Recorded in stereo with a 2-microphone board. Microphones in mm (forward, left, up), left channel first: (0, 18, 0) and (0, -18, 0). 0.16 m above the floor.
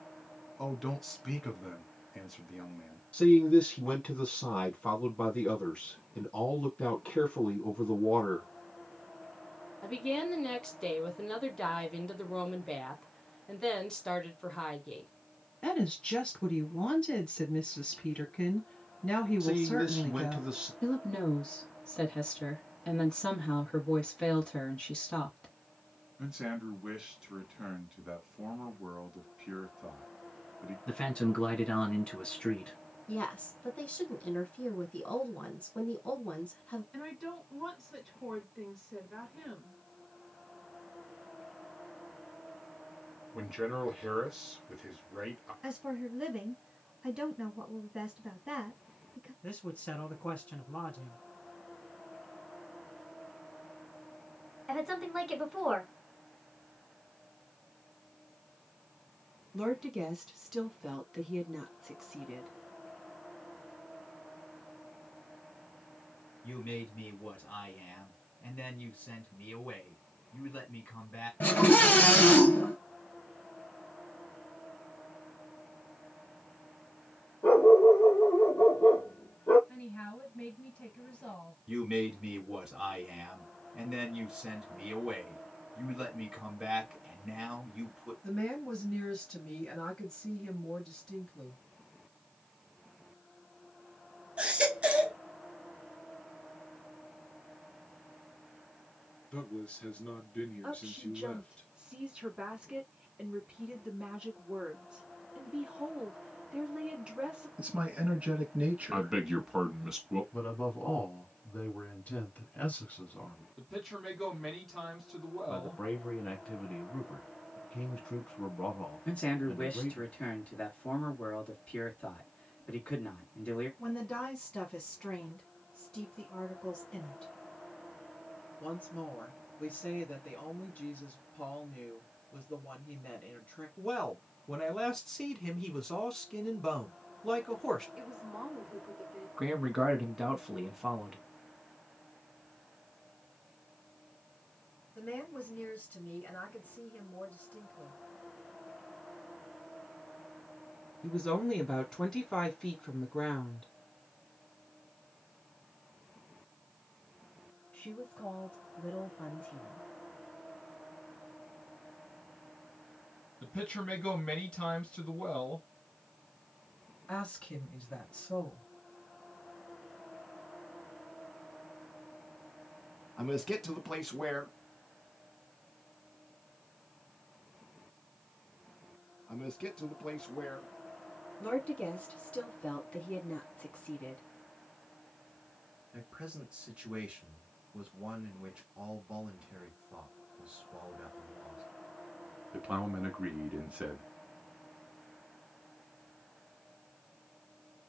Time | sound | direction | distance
0.6 | a man speaking | 5° left (ahead or behind) | 1.1 m
3.1 | a man speaking | 25° left (ahead or behind) | 1.2 m
9.8 | a woman speaking | 15° left (ahead or behind) | 1.1 m
15.6 | a woman speaking | 25° left (ahead or behind) | 2 m
19.4 | a man speaking | 20° right (ahead or behind) | 2 m
20.8 | a woman speaking | 25° left (ahead or behind) | 1.8 m
26.2 | a man speaking | 20° right (ahead or behind) | 1.5 m
30.9 | a man speaking | 25° left (ahead or behind) | 1.3 m
33.1 | a woman speaking | 35° left (ahead or behind) | 1.3 m
36.9 | a woman speaking | centre (ahead or behind) | 1.3 m
43.3 | a man speaking | 5° right (ahead or behind) | 1.8 m
45.6 | a woman speaking | 20° right (ahead or behind) | 1.9 m
49.4 | a man speaking | 35° left (ahead or behind) | 1.4 m
54.7 | a woman speaking | 5° right (ahead or behind) | 1.4 m
59.5 | a woman speaking | 10° right (ahead or behind) | 1.2 m
66.4 | a man speaking | 45° left (ahead or behind) | 2.5 m
71.4 | a scream | 60° left (ahead or behind) | 2 m
77.4 | a dog barking | 70° left (ahead or behind) | 1.6 m
79.7 | a woman speaking | 30° left (ahead or behind) | 2 m
81.7 | a man speaking | 10° right (ahead or behind) | 1.8 m
88.2 | a woman speaking | 15° left (ahead or behind) | 2 m
94.4 | a baby crying | 35° right (ahead or behind) | 0.8 m
99.3 | a man speaking | 20° left (ahead or behind) | 2 m
100.6 | a woman speaking | 30° right (ahead or behind) | 1.4 m
107.6 | a man speaking | 40° right (ahead or behind) | 1.5 m
108.9 | a man speaking | 15° right (ahead or behind) | 1.2 m
110.3 | a man speaking | 40° left (ahead or behind) | 2 m
113.6 | a man speaking | centre (ahead or behind) | 1.8 m
115.5 | a man speaking | 25° left (ahead or behind) | 1.1 m
119.0 | a man speaking | 35° left (ahead or behind) | 2.0 m
123.8 | a woman speaking | 20° left (ahead or behind) | 1.6 m
128.6 | a woman speaking | 45° left (ahead or behind) | 2.0 m
133.8 | a man speaking | 10° left (ahead or behind) | 1.1 m
138.0 | a woman speaking | 20° right (ahead or behind) | 1.3 m
139.4 | a man speaking | 10° right (ahead or behind) | 1.2 m
144.9 | a woman speaking | 50° left (ahead or behind) | 2.5 m
151.0 | a woman speaking | 15° left (ahead or behind) | 1.1 m
157.7 | a woman speaking | 30° left (ahead or behind) | 1.2 m
163.4 | a man speaking | 25° left (ahead or behind) | 2.5 m
167.1 | a woman speaking | 20° left (ahead or behind) | 2 m
173.2 | a man speaking | centre (ahead or behind) | 1.1 m
179.3 | a man speaking | 20° left (ahead or behind) | 1.4 m
181.4 | a woman speaking | 35° left (ahead or behind) | 1.2 m
185.9 | a man speaking | 30° right (ahead or behind) | 1.6 m
192.5 | a man speaking | 35° right (ahead or behind) | 1.3 m